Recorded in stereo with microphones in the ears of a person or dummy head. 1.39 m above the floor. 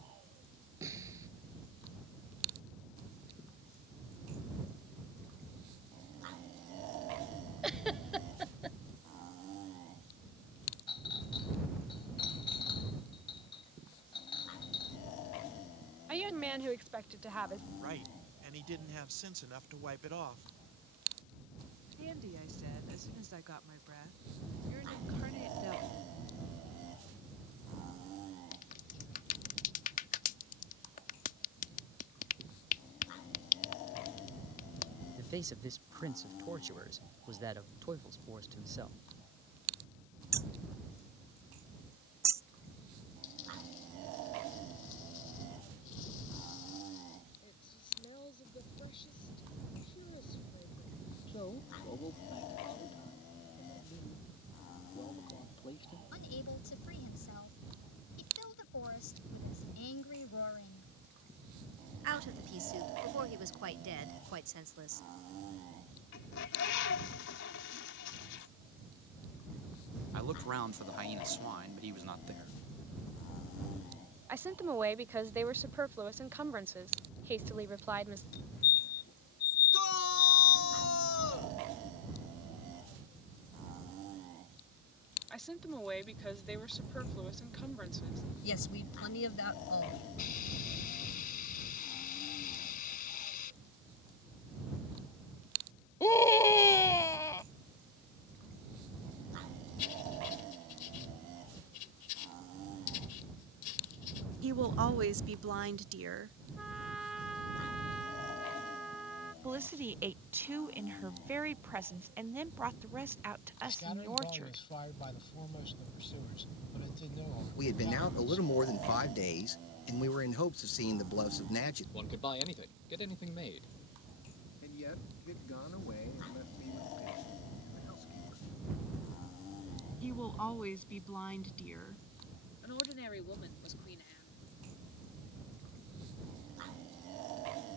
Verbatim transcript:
Are you a man who expected to have it? Right, and he didn't have sense enough to wipe it off. Andy, I said, as soon as I got my breath, you're an incarnate devil. The face of this prince of torturers was that of Teufelsborst himself. It smells of the freshest, purest fragrance. So, Vogel thanked Father Time, and then being twelve o'clock placed him. Unable to free himself, he filled the forest with his angry roaring. Out of the pea soup before he was quite dead, quite senseless. I looked round for the hyena swine, but he was not there. I sent them away because they were superfluous encumbrances, hastily replied Miss... I sent them away because they were superfluous encumbrances. Yes, we'd plenty of that always. You will always be blind, dear. Felicity ate two in her very presence and then brought the rest out to us in the orchard. Was fired by the foremost of the pursuers, but it did no harm. We had been out a little more than five days, and we were in hopes of seeing the bluffs of Natchez. One could buy anything, get anything made. And yet, he had gone away and left me with the patient and the housekeeper. You will always be blind, dear. An ordinary woman was Queen Anne.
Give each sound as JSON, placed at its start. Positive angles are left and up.
{"t": 0.8, "sound": "a snare drum", "side_deg": -15}
{"t": 7.6, "sound": "a giggle", "side_deg": 0}
{"t": 10.9, "sound": "a clink", "side_deg": 30}
{"t": 16.1, "sound": "a woman speaking", "side_deg": -5}
{"t": 17.8, "sound": "a man speaking", "side_deg": -70}
{"t": 22.0, "sound": "a woman speaking", "side_deg": -80}
{"t": 28.5, "sound": "a crack", "side_deg": 45}
{"t": 35.2, "sound": "a man speaking", "side_deg": -15}
{"t": 40.3, "sound": "hammering", "side_deg": -20}
{"t": 43.2, "sound": "a dropped coin", "side_deg": 70}
{"t": 47.4, "sound": "a woman speaking", "side_deg": 30}
{"t": 51.3, "sound": "a man speaking", "side_deg": 30}
{"t": 56.1, "sound": "a woman speaking", "side_deg": 80}
{"t": 62.0, "sound": "a woman speaking", "side_deg": -70}
{"t": 66.1, "sound": "a bird", "side_deg": 60}
{"t": 70.1, "sound": "a man speaking", "side_deg": -80}
{"t": 74.3, "sound": "a woman speaking", "side_deg": -15}
{"t": 78.3, "sound": "a fire alarm", "side_deg": 55}
{"t": 79.7, "sound": "a shout", "side_deg": 70}
{"t": 85.3, "sound": "a woman speaking", "side_deg": 0}
{"t": 88.4, "sound": "a woman speaking", "side_deg": 75}
{"t": 90.2, "sound": "a hiss", "side_deg": 50}
{"t": 96.0, "sound": "a scream", "side_deg": 15}
{"t": 99.8, "sound": "writing", "side_deg": 35}
{"t": 104.4, "sound": "a woman speaking", "side_deg": -65}
{"t": 106.6, "sound": "a trumpet", "side_deg": 0}
{"t": 109.4, "sound": "a woman speaking", "side_deg": -10}
{"t": 113.6, "sound": "a man speaking", "side_deg": 30}
{"t": 117.6, "sound": "a man speaking", "side_deg": 70}
{"t": 121.9, "sound": "a man speaking", "side_deg": 30}
{"t": 124.6, "sound": "a man speaking", "side_deg": 85}
{"t": 130.0, "sound": "a woman speaking", "side_deg": 10}
{"t": 132.6, "sound": "a woman speaking", "side_deg": 55}